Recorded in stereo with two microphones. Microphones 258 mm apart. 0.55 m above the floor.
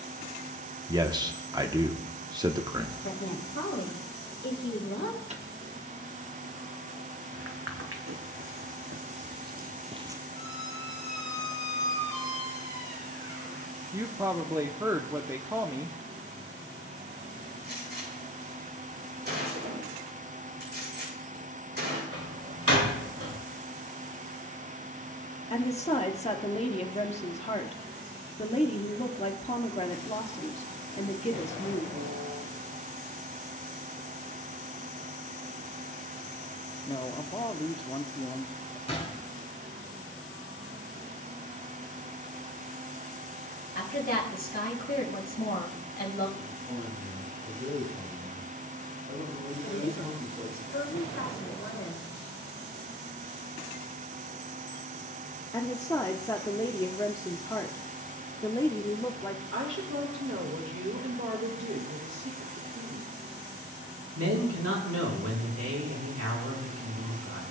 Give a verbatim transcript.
Yes, I do, said the crane. But then Polly, if you love... You've probably heard what they call me. At his side sat the lady of Remsen's heart, the lady who looked like pomegranate blossoms in the gibbous moon. No, a ball leaves one P M After that, the sky cleared once more, and looked... At his side sat the lady of Remsen's heart, the lady who looked like... I should like to know what you and Barbara did with the secret between you. Men cannot know when the day and the hour of the kingdom of God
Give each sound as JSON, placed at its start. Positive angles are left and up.
{"t": 0.9, "sound": "a man speaking", "side_deg": -15, "distance_m": 0.8}
{"t": 3.0, "sound": "a woman speaking", "side_deg": 50, "distance_m": 3.5}
{"t": 5.3, "sound": "a microwave", "side_deg": -25, "distance_m": 0.9}
{"t": 7.3, "sound": "footsteps", "side_deg": -65, "distance_m": 2.0}
{"t": 10.4, "sound": "a squeak", "side_deg": -65, "distance_m": 4.0}
{"t": 13.9, "sound": "a woman speaking", "side_deg": -10, "distance_m": 0.6}
{"t": 17.6, "sound": "a gunshot", "side_deg": -45, "distance_m": 7.5}
{"t": 22.1, "sound": "a door slam", "side_deg": -75, "distance_m": 3.0}
{"t": 25.5, "sound": "a woman speaking", "side_deg": 25, "distance_m": 1.2}
{"t": 31.9, "sound": "a piano", "side_deg": -40, "distance_m": 4.0}
{"t": 36.9, "sound": "a man speaking", "side_deg": 20, "distance_m": 0.6}
{"t": 38.9, "sound": "a gunshot", "side_deg": 25, "distance_m": 1.1}
{"t": 43.8, "sound": "a woman speaking", "side_deg": 40, "distance_m": 4.5}
{"t": 46.4, "sound": "a man speaking", "side_deg": -25, "distance_m": 3.5}
{"t": 49.6, "sound": "a woman speaking", "side_deg": 55, "distance_m": 2.5}
{"t": 55.5, "sound": "a woman speaking", "side_deg": 15, "distance_m": 0.7}
{"t": 59.5, "sound": "a woman speaking", "side_deg": -55, "distance_m": 1.6}
{"t": 64.2, "sound": "a man speaking", "side_deg": -80, "distance_m": 5.0}